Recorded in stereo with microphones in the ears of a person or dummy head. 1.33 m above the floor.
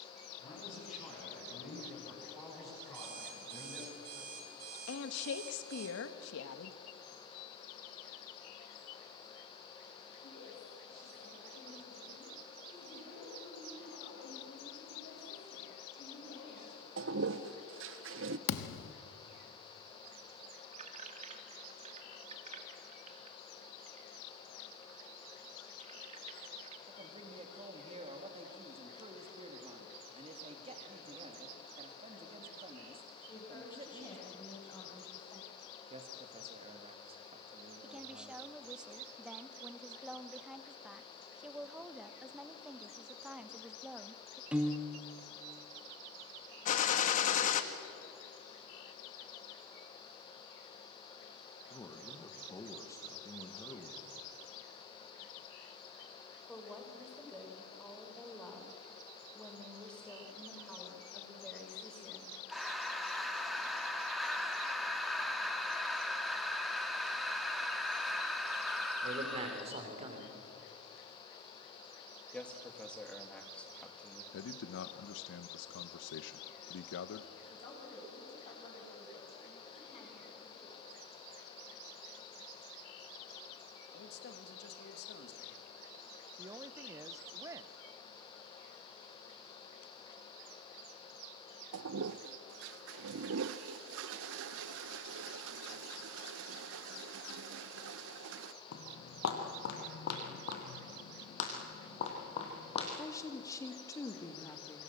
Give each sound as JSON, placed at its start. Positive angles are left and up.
{"t": 0.4, "sound": "a man speaking", "side_deg": 30, "distance_m": 8.5}
{"t": 2.9, "sound": "an alarm clock", "side_deg": -55, "distance_m": 8.5}
{"t": 4.9, "sound": "a woman speaking", "side_deg": 65, "distance_m": 1.5}
{"t": 10.2, "sound": "a woman speaking", "side_deg": 65, "distance_m": 7.5}
{"t": 17.0, "sound": "a toilet flushing", "side_deg": -70, "distance_m": 0.9}
{"t": 18.5, "sound": "a thud", "side_deg": 60, "distance_m": 1.1}
{"t": 20.7, "sound": "keys jangling", "side_deg": -40, "distance_m": 1.9}
{"t": 26.9, "sound": "a man speaking", "side_deg": -30, "distance_m": 3.0}
{"t": 33.2, "sound": "a woman speaking", "side_deg": 20, "distance_m": 7.0}
{"t": 35.9, "sound": "a man speaking", "side_deg": -30, "distance_m": 2.0}
{"t": 37.8, "sound": "a woman speaking", "side_deg": -5, "distance_m": 0.9}
{"t": 44.5, "sound": "a piano", "side_deg": -10, "distance_m": 1.1}
{"t": 46.6, "sound": "a gunshot", "side_deg": 35, "distance_m": 1.3}
{"t": 51.7, "sound": "a man speaking", "side_deg": 15, "distance_m": 1.7}
{"t": 56.5, "sound": "a woman speaking", "side_deg": 5, "distance_m": 4.5}
{"t": 62.5, "sound": "breathing", "side_deg": -5, "distance_m": 1.3}
{"t": 69.0, "sound": "a man speaking", "side_deg": -35, "distance_m": 3.5}
{"t": 72.3, "sound": "a man speaking", "side_deg": 5, "distance_m": 2.5}
{"t": 74.3, "sound": "a man speaking", "side_deg": 75, "distance_m": 0.9}
{"t": 77.4, "sound": "a woman speaking", "side_deg": 30, "distance_m": 9.0}
{"t": 83.9, "sound": "a man speaking", "side_deg": 65, "distance_m": 2.5}
{"t": 86.4, "sound": "a woman speaking", "side_deg": -20, "distance_m": 0.5}
{"t": 91.7, "sound": "a toilet flushing", "side_deg": -65, "distance_m": 0.6}
{"t": 98.7, "sound": "footsteps", "side_deg": 60, "distance_m": 3.0}
{"t": 103.0, "sound": "a woman speaking", "side_deg": 20, "distance_m": 2.5}